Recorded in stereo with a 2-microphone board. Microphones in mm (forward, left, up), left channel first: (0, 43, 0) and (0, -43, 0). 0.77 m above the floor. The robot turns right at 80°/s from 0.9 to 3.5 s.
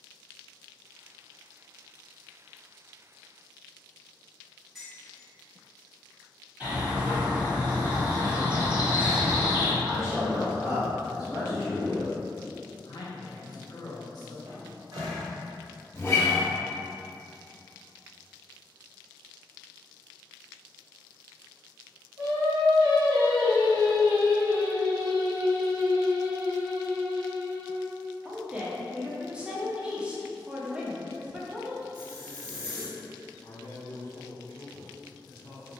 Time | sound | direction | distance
4.8 | dishes clattering | centre (ahead or behind) | 1.1 m
6.6 | a bird | 15° right (ahead or behind) | 1.2 m
9.8 | a man speaking | 35° left (ahead or behind) | 1.4 m
12.8 | a man speaking | 55° left (ahead or behind) | 0.7 m
14.5 | a cupboard door | 50° right (ahead or behind) | 1.1 m
15.9 | a guitar | 35° left (ahead or behind) | 0.8 m
22.2 | singing | 60° right (ahead or behind) | 1.4 m
28.2 | a woman speaking | 10° right (ahead or behind) | 0.5 m
31.9 | a zipper | 50° right (ahead or behind) | 1.1 m
33.4 | a man speaking | 55° left (ahead or behind) | 0.9 m